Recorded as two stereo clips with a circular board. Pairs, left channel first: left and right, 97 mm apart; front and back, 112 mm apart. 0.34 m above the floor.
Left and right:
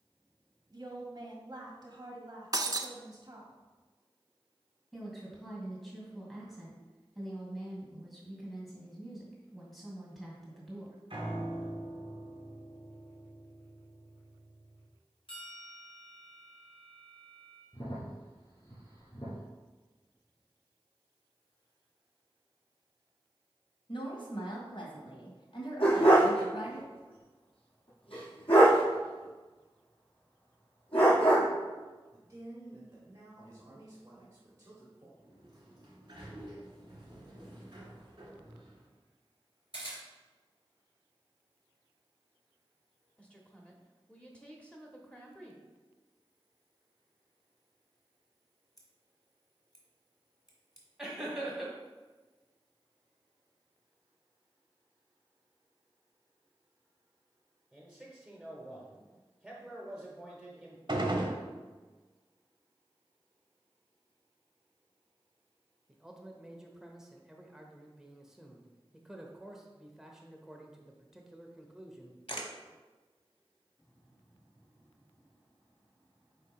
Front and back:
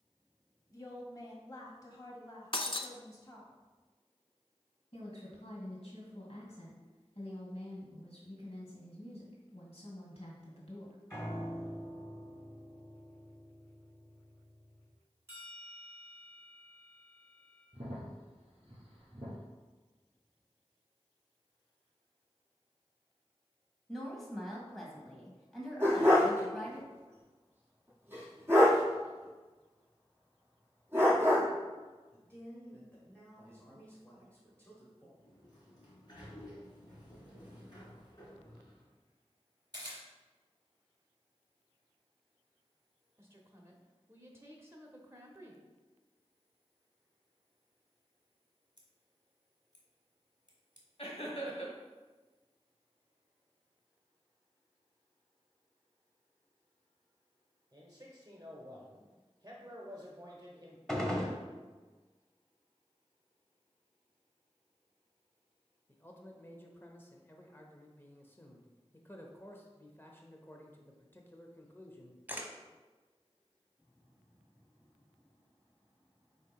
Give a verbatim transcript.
The old man laughed a hearty laugh at the children's talk. Felix replied in a cheerful accent, and the old man was recommencing his music when someone tapped at the door. Nora smiled pleasantly, and her eyes looked brighter. He did, and now his army's flags were tilted forward. Mister Clement, will you take some of the cranberry? In sixteen oh one, Kepler was appointed imperial. The ultimate major premise in every argument being assumed, it could, of course, be fashioned according to the particular conclusion.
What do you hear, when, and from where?
0.7 s a woman speaking: 55° right, 1.8 m
2.5 s breaking glass: 40° right, 0.5 m
4.9 s a woman speaking: straight ahead, 2.5 m
11.1 s a piano: 65° right, 2 m
15.3 s a bell: 115° left, 3 m
17.7 s a crack: 140° left, 2.5 m
23.9 s a woman speaking: 85° left, 1.9 m
25.8 s a dog barking: 105° left, 3 m
32.1 s a man speaking: 65° right, 1.6 m
35.2 s a sliding door: 50° right, 2 m
39.7 s a camera shutter: 130° left, 3 m
43.2 s a woman speaking: 155° left, 1.1 m
48.8 s scissors: 135° left, 1.5 m
51.0 s laughter: 5° right, 2.5 m
57.7 s a man speaking: straight behind, 1.1 m
60.9 s a gunshot: 85° right, 1.0 m
65.9 s a man speaking: 15° right, 0.8 m
72.3 s a camera shutter: 105° left, 0.8 m